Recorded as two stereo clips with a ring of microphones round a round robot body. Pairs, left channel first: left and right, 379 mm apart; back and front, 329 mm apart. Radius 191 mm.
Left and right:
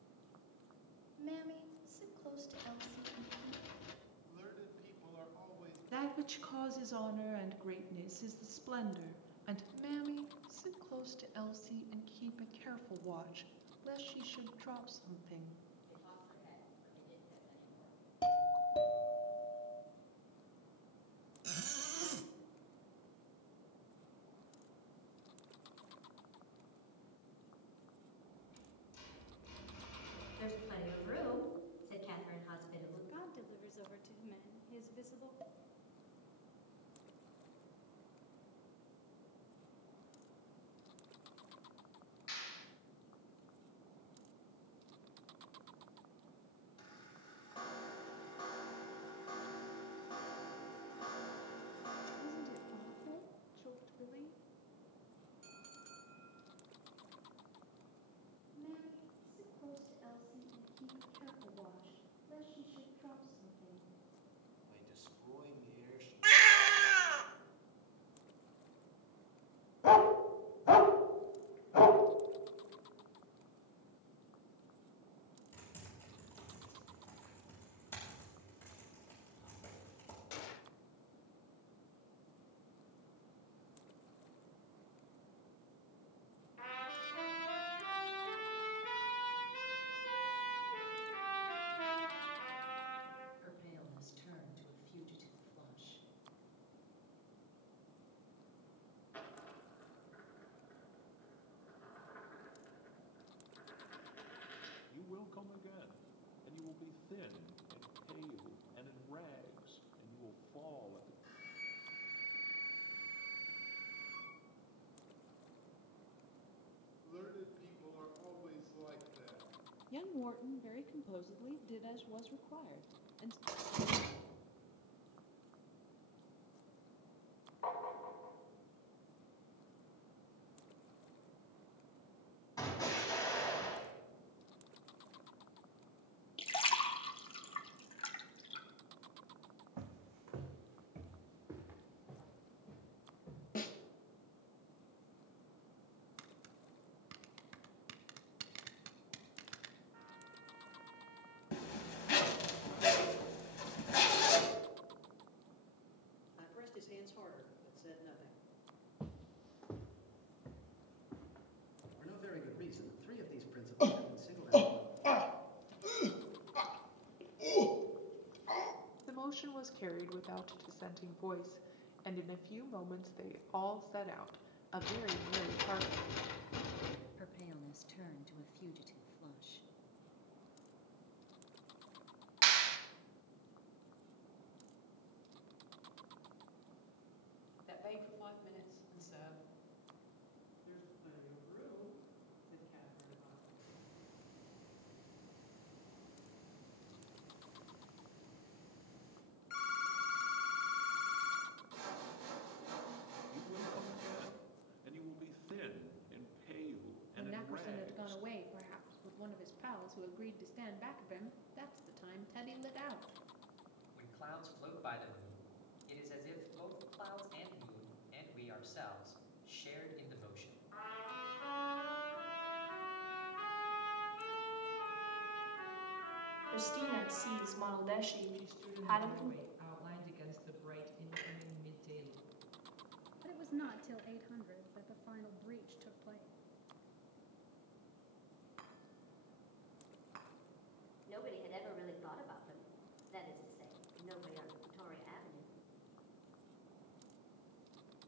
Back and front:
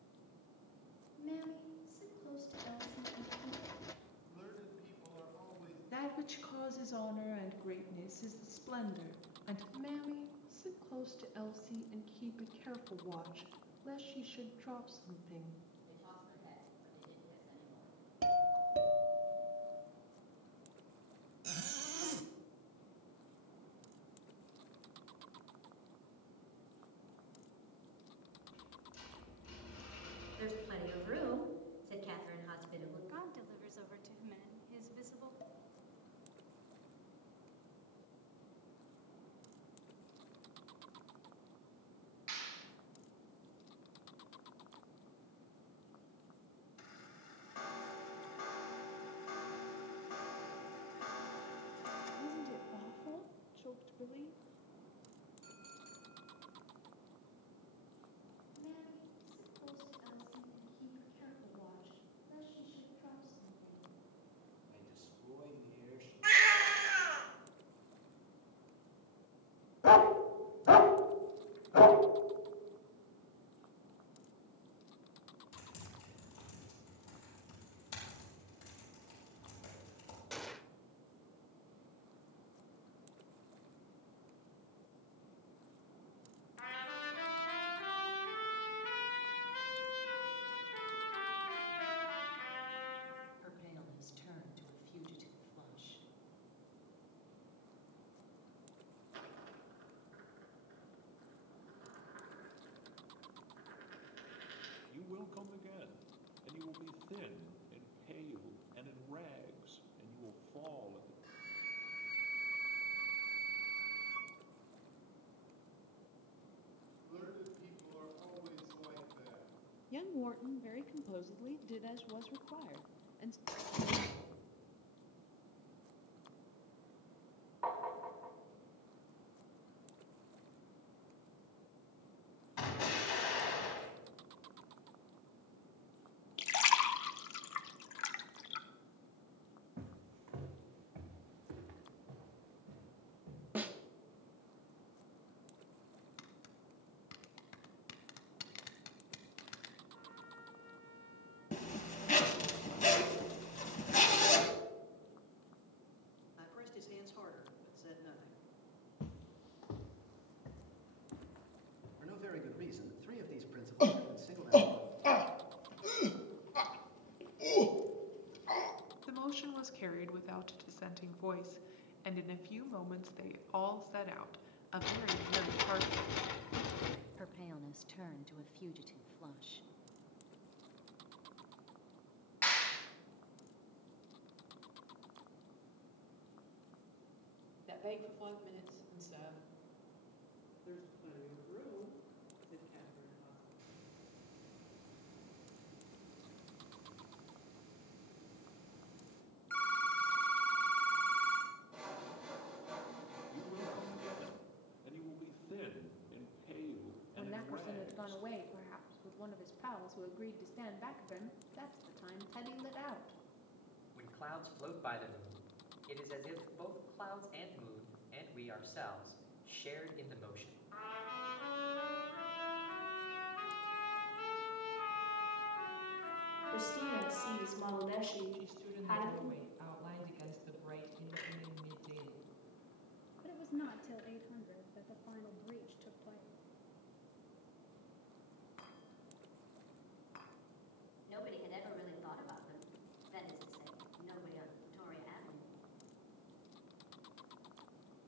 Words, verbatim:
Mammy, sit close to Elsie and peep. Learned people are always... That which causes honor and greatness is the splendor, and... Mammy, sit close to Elsie and keep a careful watch, lest she should drop something. They tossed my head, but they didn't miss anymore. There's plenty of room, said Catherine hospitably. God delivers over to men his visible... Isn't it awful? Choked Billy. You will come again, and you will be thin and pale and in rags, and you will fall at the... Learned people are always like that. Young Wharton very composedly did as was required, and... his hands harder, but said nothing. For no very good reason, three of these principles have been singled out. The motion was carried without dissenting voice, and in a few moments they all set out, a very merry party. Her paleness turned to a fugitive flush. That begged for five minutes and said, "There's plenty of room," said Catherine hospitably. You will come again, and you will be thin and pale and in rags. When Nackerson had gone away, perhaps with one of his pals who agreed to stand back of him, that's the time Teddy lit out. When clouds float by the moon, it is as if both clouds and moon, and we ourselves, shared in the motion. Christina sees Monaldeschi. She stood in the doorway, outlined against the bright incoming midday moon. But it was not till eight hundred that the final breach took place. Nobody had ever really thought about them. That is to say, nobody on Victoria Avenue.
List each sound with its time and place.
1.2 s a woman speaking: 115° right, 2.5 m
2.5 s a rattle: 105° left, 1.0 m
4.3 s a man speaking: 90° right, 4 m
5.9 s a woman speaking: 130° right, 1.0 m
9.7 s a woman speaking: 85° right, 1.3 m
15.9 s a woman speaking: 80° left, 8.5 m
18.2 s a doorbell: 20° left, 1.6 m
21.4 s a zipper: 35° right, 1.0 m
28.3 s a rattle: 135° left, 5.5 m
30.4 s a woman speaking: 45° left, 5 m
33.1 s a woman speaking: 20° left, 1.5 m
35.4 s a pop: 175° right, 1.3 m
42.3 s a clap: 35° left, 8.5 m
46.8 s a chime: 170° left, 2.5 m
52.2 s a woman speaking: 125° left, 0.9 m
55.4 s a clink: 45° right, 5 m
58.5 s a woman speaking: 175° right, 3.5 m
64.7 s a man speaking: 55° right, 3.5 m
66.2 s a baby crying: 65° right, 1.5 m
69.8 s a dog barking: 135° left, 1.3 m
75.5 s typing on a keyboard: 175° left, 6 m
80.3 s a gunshot: 90° left, 0.7 m
86.6 s a trumpet: 160° left, 4 m
93.4 s a woman speaking: 150° left, 3.5 m
99.1 s a dropped coin: 5° left, 3.5 m
104.9 s a man speaking: 35° left, 0.8 m
111.2 s a flute: 120° left, 8 m
117.0 s a man speaking: straight ahead, 2.5 m
119.9 s a woman speaking: 145° left, 0.6 m
123.5 s writing: 140° right, 2.5 m
127.6 s tapping: 85° left, 6.5 m
132.6 s an explosion: 170° left, 3 m
136.4 s a splash: 165° left, 0.8 m
139.8 s footsteps: 65° right, 1.6 m; by 143.4 s 5° left, 6 m
143.6 s a snare drum: 75° left, 1.1 m
146.2 s tapping: 150° right, 0.8 m
149.9 s a trumpet: 110° right, 3 m
151.5 s a zipper: 110° left, 1.9 m
156.4 s a man speaking: 155° left, 2.5 m
159.0 s footsteps: 175° right, 0.6 m; by 162.8 s 170° left, 3 m
162.0 s a man speaking: 35° left, 3 m
163.8 s a shout: 140° left, 1.1 m
169.1 s a woman speaking: 170° left, 1.0 m
174.8 s a rattle: 140° left, 0.8 m
177.2 s a woman speaking: 100° left, 0.7 m
182.4 s a clap: 95° right, 3 m
187.7 s a woman speaking: 70° left, 3.5 m
190.7 s a woman speaking: 120° left, 2.5 m
193.6 s a hiss: 30° left, 4 m
199.5 s a phone ringing: 95° left, 3 m
201.7 s sawing: 85° right, 2 m
203.3 s a man speaking: 115° right, 1.4 m
207.2 s a woman speaking: 115° right, 1.0 m
213.9 s a man speaking: 95° left, 3.5 m
220.7 s a trumpet: 145° left, 6.5 m
226.5 s a woman speaking: 110° right, 2.5 m
228.3 s a woman speaking: 25° right, 7.5 m
231.1 s a clunk: 125° right, 5.5 m
233.2 s a woman speaking: 130° right, 0.7 m
238.6 s a chime: 135° right, 2.5 m
241.1 s a woman speaking: 175° left, 4.5 m